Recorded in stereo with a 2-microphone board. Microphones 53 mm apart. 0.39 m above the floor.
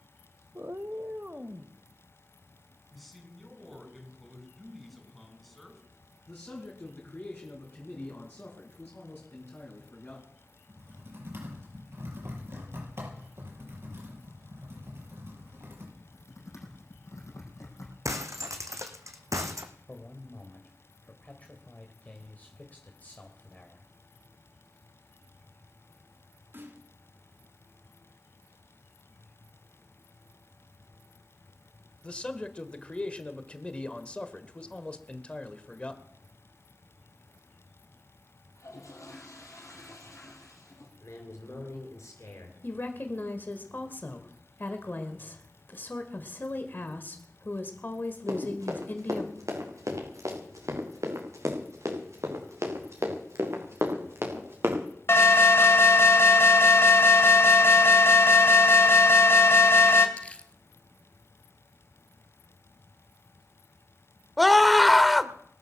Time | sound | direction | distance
0.6 | a cat meowing | 50° right (ahead or behind) | 0.5 m
2.9 | a man speaking | 5° left (ahead or behind) | 4.5 m
6.3 | a man speaking | 40° left (ahead or behind) | 4.5 m
10.7 | typing on a keyboard | 50° right (ahead or behind) | 7.5 m
15.9 | typing on a keyboard | 75° left (ahead or behind) | 5 m
18.1 | breaking glass | 75° right (ahead or behind) | 2 m
19.9 | a man speaking | 30° left (ahead or behind) | 1.8 m
26.5 | a snare drum | 45° right (ahead or behind) | 4 m
32.0 | a man speaking | 20° left (ahead or behind) | 1.3 m
38.5 | a toilet flushing | 75° left (ahead or behind) | 4.5 m
41.0 | a man speaking | 70° left (ahead or behind) | 6 m
42.6 | a woman speaking | 40° left (ahead or behind) | 1.6 m
48.3 | running footsteps | 80° right | 7 m
55.1 | an alarm | 50° left (ahead or behind) | 2 m
60.2 | crumpling | 25° left (ahead or behind) | 1.3 m
64.4 | a scream | 5° right (ahead or behind) | 0.9 m